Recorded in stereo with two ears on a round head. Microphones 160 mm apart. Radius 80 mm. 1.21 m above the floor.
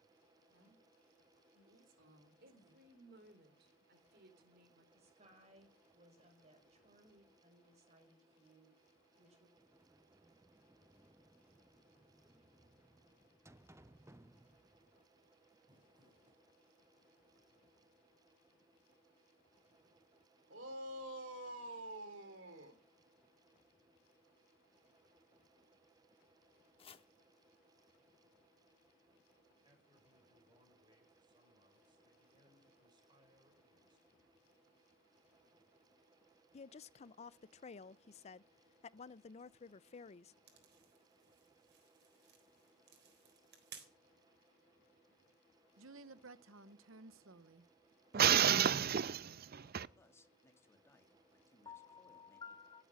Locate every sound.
0.5 s a woman speaking: 70° right (ahead or behind), 3.5 m
2.4 s a woman speaking: 55° right (ahead or behind), 3.5 m
4.9 s a woman speaking: 35° right (ahead or behind), 5.5 m
9.6 s a sliding door: 15° right (ahead or behind), 0.7 m
15.7 s crumpling: 25° right (ahead or behind), 5.5 m
20.5 s a shout: 70° right (ahead or behind), 4 m
26.8 s chopping: 30° left (ahead or behind), 1.0 m
29.6 s a man speaking: 25° right (ahead or behind), 5.5 m
36.5 s a woman speaking: 35° left (ahead or behind), 0.5 m
40.5 s a pop: 60° right (ahead or behind), 4 m
45.8 s a woman speaking: 75° right (ahead or behind), 1.0 m
48.1 s breaking glass: 50° right (ahead or behind), 0.5 m
50.0 s a man speaking: 15° left (ahead or behind), 2 m
51.6 s a piano: 25° left (ahead or behind), 2.0 m